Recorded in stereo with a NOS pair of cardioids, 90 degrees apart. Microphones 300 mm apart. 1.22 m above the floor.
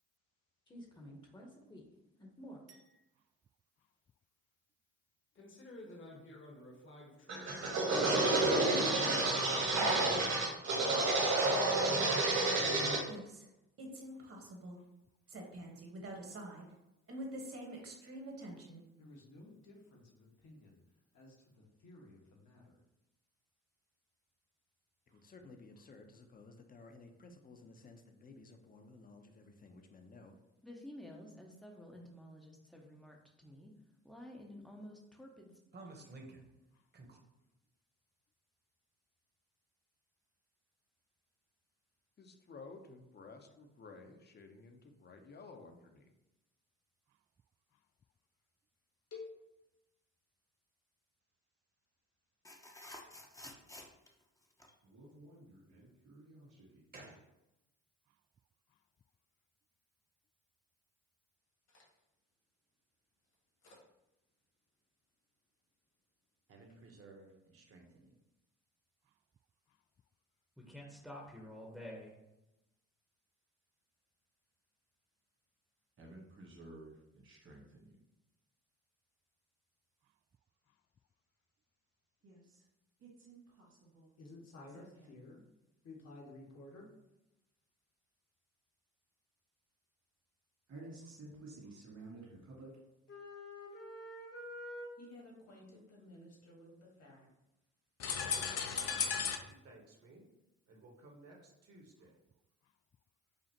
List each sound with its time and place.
0.7 s a woman speaking: 15° left, 0.8 m
2.7 s a clink: 65° right, 0.9 m
5.3 s a man speaking: 45° left, 1.0 m
7.3 s a drill: 65° right, 1.5 m
13.1 s a woman speaking: 50° right, 1.2 m
19.0 s a man speaking: 70° left, 1.2 m
25.1 s a man speaking: 30° left, 0.6 m
30.6 s a woman speaking: 5° left, 0.5 m
35.7 s a man speaking: 35° right, 1.0 m
42.2 s a man speaking: 35° left, 0.6 m
49.1 s a cowbell: 55° left, 1.0 m
52.5 s tearing paper: 10° left, 0.6 m
54.8 s a man speaking: 60° right, 1.8 m
56.9 s a gunshot: 30° right, 0.9 m
61.7 s a crack: 60° left, 1.7 m
66.5 s a man speaking: 50° right, 1.0 m
70.6 s a man speaking: straight ahead, 0.8 m
76.0 s a man speaking: 45° right, 1.2 m
82.2 s a woman speaking: 60° right, 1.6 m
84.2 s a man speaking: 65° left, 1.3 m
90.7 s a man speaking: 65° right, 1.8 m
93.1 s a flute: 40° left, 0.8 m
95.0 s a woman speaking: 60° left, 1.6 m
98.0 s a bird: 55° left, 0.5 m
99.5 s a man speaking: 60° right, 1.2 m